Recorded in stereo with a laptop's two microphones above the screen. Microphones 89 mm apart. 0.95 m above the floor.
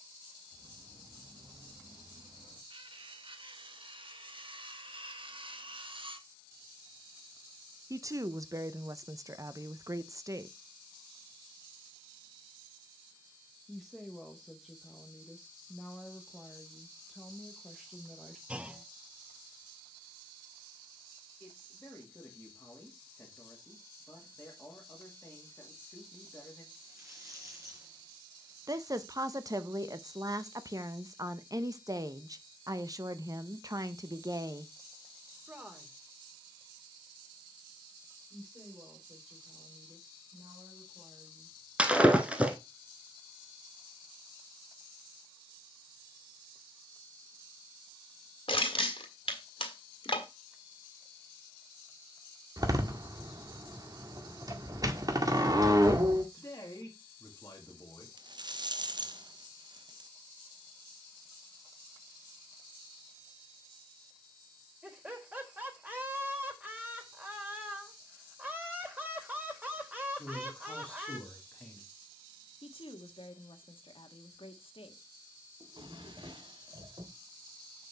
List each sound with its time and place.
0.5 s footsteps: 60° right (ahead or behind), 2 m; by 2.6 s 75° right (ahead or behind), 5 m
2.7 s cutlery clinking: 70° right (ahead or behind), 1.0 m
7.9 s a woman speaking: 35° right (ahead or behind), 0.6 m
13.7 s a woman speaking: centre (ahead or behind), 1.0 m
18.5 s a clunk: 15° right (ahead or behind), 0.6 m
21.4 s a man speaking: 20° left (ahead or behind), 2 m
26.7 s a rattle: 35° right (ahead or behind), 3 m
28.7 s a woman speaking: 40° right (ahead or behind), 0.7 m
35.5 s a woman speaking: 25° right (ahead or behind), 3 m
38.3 s a woman speaking: 40° right (ahead or behind), 3 m
41.8 s breaking glass: 15° right (ahead or behind), 1.0 m
48.5 s crushing: 80° left, 1.7 m
52.6 s a door slam: 45° right (ahead or behind), 1.6 m
56.3 s a man speaking: 35° left (ahead or behind), 1.7 m
58.2 s a rattle: 55° right (ahead or behind), 0.5 m
64.8 s laughter: 20° right (ahead or behind), 3.5 m
70.2 s a man speaking: 15° left (ahead or behind), 2.5 m
72.6 s a woman speaking: 80° left, 1.3 m
75.6 s a drawer: 60° right (ahead or behind), 1.4 m